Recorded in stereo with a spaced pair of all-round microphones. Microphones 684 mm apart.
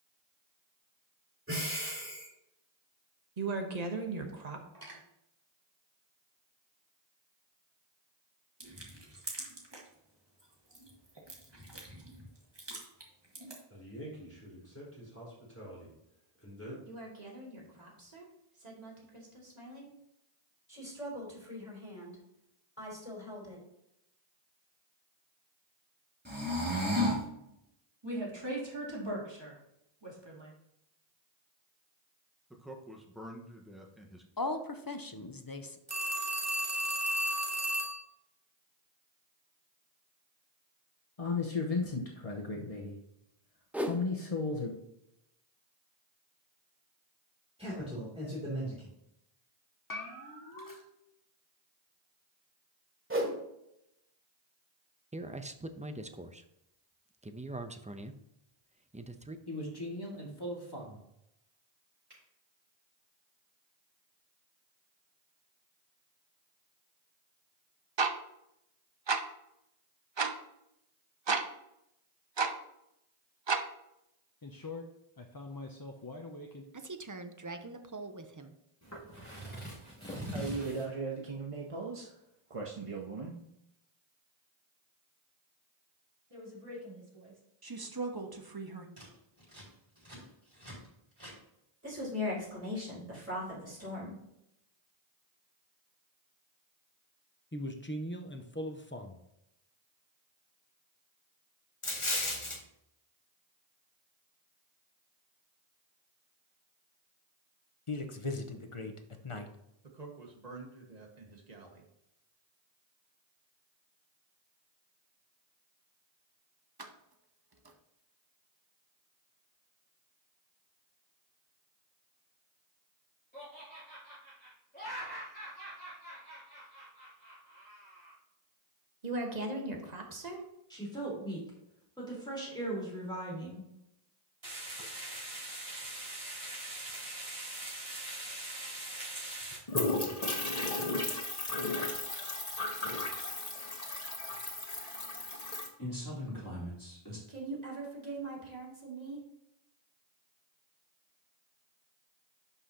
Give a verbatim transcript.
You are gathering your crop. A Yankee should accept his hospitality, and then. You are gathering your crops, sir? Said Monte Cristo, smiling. She struggled to free her hand. I still held it. We have traced her to Berkshire, whispered Lane. The cook was burned to death in his... All professions, they say. Ah, Monsieur Vincent, cried the great lady. How many souls are... Capital, answered the mendicant. Here I split my discourse. Give me your arm, Sophronia. Into three... He was genial and full of fun. In short, I found myself wide awake and... As he turned, dragging the pole with him. How do you down here at the King of Naples? Questioned the old woman. There was a break in his voice. She struggled to free her. This was mere exclamation, the froth of the storm. He was genial and full of fun. Felix visited the grate at night. The cook was burned to death in his galley. You are gathering your crops, sir? She felt weak, but the fresh air was reviving. In southern climates, this... Can you ever forgive my parents and me?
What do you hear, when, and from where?
1.5 s breathing: 20° right (ahead or behind), 4 m
3.4 s a woman speaking: 70° right (ahead or behind), 1.3 m
4.8 s cutlery clinking: 75° right (ahead or behind), 2.5 m
8.6 s crushing: 35° right (ahead or behind), 1.8 m
13.7 s a man speaking: 20° left (ahead or behind), 4.5 m
16.9 s a woman speaking: 75° right (ahead or behind), 2.5 m
20.7 s a woman speaking: 50° left (ahead or behind), 3.5 m
26.2 s snoring: 15° right (ahead or behind), 4 m
28.0 s a woman speaking: 40° right (ahead or behind), 3 m
32.5 s a man speaking: centre (ahead or behind), 1.1 m
34.4 s a woman speaking: 30° left (ahead or behind), 0.7 m
35.9 s a phone ringing: 20° right (ahead or behind), 1.4 m
41.2 s a man speaking: 55° left (ahead or behind), 1.2 m
43.7 s a whoosh: centre (ahead or behind), 0.6 m
47.6 s a man speaking: 10° right (ahead or behind), 3 m
49.9 s a bell: 30° left (ahead or behind), 1.7 m
53.1 s a whoosh: 20° right (ahead or behind), 1.5 m
55.1 s a man speaking: 10° right (ahead or behind), 0.6 m
59.5 s a man speaking: 35° left (ahead or behind), 2 m
62.1 s a finger snap: 60° right (ahead or behind), 4.5 m
68.0 s ticking: 40° right (ahead or behind), 0.7 m
74.4 s a man speaking: 35° left (ahead or behind), 0.6 m
76.7 s a woman speaking: 30° right (ahead or behind), 0.7 m
78.8 s footsteps: 25° left (ahead or behind), 5 m; by 80.8 s 5° right (ahead or behind), 5 m
80.3 s a man speaking: 50° right (ahead or behind), 1.0 m
86.3 s a woman speaking: 45° right (ahead or behind), 4 m
87.6 s a woman speaking: 35° right (ahead or behind), 1.1 m
89.0 s scissors: 50° right (ahead or behind), 5 m
91.8 s a woman speaking: 20° right (ahead or behind), 4 m
97.5 s a man speaking: 15° left (ahead or behind), 0.7 m
101.8 s an explosion: 45° left (ahead or behind), 1.2 m
107.9 s a man speaking: 50° left (ahead or behind), 0.9 m
109.8 s a man speaking: 70° right (ahead or behind), 1.7 m
116.8 s keys jangling: 35° right (ahead or behind), 0.9 m
123.3 s laughter: 15° left (ahead or behind), 3 m
129.0 s a woman speaking: 75° right (ahead or behind), 1.6 m
130.7 s a woman speaking: 5° left (ahead or behind), 4 m
134.4 s frying: 45° right (ahead or behind), 3.5 m
139.7 s a toilet flushing: 65° left (ahead or behind), 1.3 m
145.8 s a man speaking: 30° left (ahead or behind), 4 m
147.3 s a woman speaking: 75° right (ahead or behind), 2 m